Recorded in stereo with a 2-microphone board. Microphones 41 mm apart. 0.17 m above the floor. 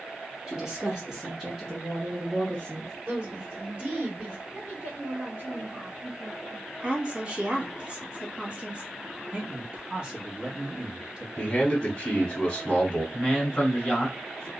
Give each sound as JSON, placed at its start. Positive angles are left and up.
{"t": 0.5, "sound": "a woman speaking", "side_deg": -15, "distance_m": 1.3}
{"t": 3.1, "sound": "a woman speaking", "side_deg": -30, "distance_m": 1.9}
{"t": 4.5, "sound": "a woman speaking", "side_deg": -45, "distance_m": 1.8}
{"t": 6.8, "sound": "a woman speaking", "side_deg": -25, "distance_m": 1.0}
{"t": 9.3, "sound": "a man speaking", "side_deg": -20, "distance_m": 1.1}
{"t": 11.4, "sound": "a man speaking", "side_deg": 20, "distance_m": 1.1}
{"t": 13.1, "sound": "a man speaking", "side_deg": 20, "distance_m": 1.2}